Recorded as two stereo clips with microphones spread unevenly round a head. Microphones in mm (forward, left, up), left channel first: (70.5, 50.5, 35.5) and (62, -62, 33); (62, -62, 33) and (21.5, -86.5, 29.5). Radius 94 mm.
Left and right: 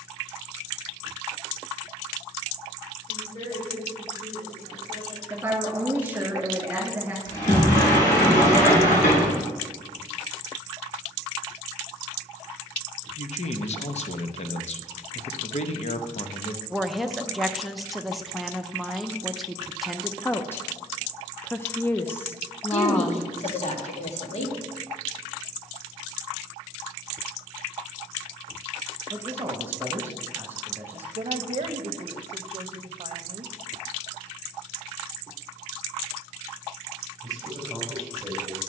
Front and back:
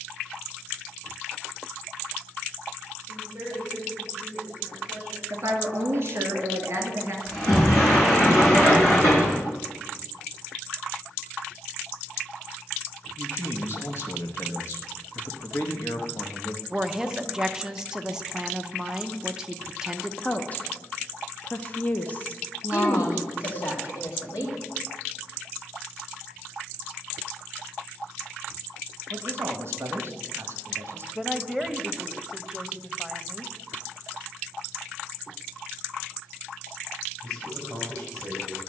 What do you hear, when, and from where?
3.1 s a woman speaking: 110° left, 4 m
5.3 s a woman speaking: 170° right, 1.9 m
7.2 s a sliding door: 105° left, 4.5 m
13.2 s a man speaking: 70° left, 0.8 m
16.7 s a woman speaking: straight behind, 0.5 m
20.2 s a woman speaking: 35° left, 0.6 m
22.7 s a woman speaking: 70° left, 1.7 m
29.1 s a man speaking: 165° right, 1.1 m
31.1 s a woman speaking: 60° right, 0.8 m
37.2 s a man speaking: 155° left, 5 m